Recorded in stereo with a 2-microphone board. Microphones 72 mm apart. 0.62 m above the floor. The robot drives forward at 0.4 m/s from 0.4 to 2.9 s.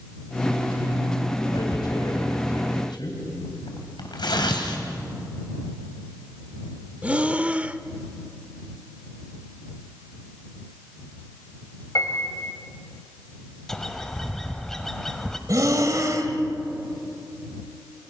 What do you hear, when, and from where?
1.5 s tearing paper: 70° left (ahead or behind), 3 m; by 4.8 s 80° left, 3 m
7.0 s breathing: 20° right (ahead or behind), 0.5 m
11.9 s a piano: 45° left (ahead or behind), 2 m
13.7 s a bird: 5° left (ahead or behind), 1.2 m
15.5 s breathing: 50° right (ahead or behind), 1.7 m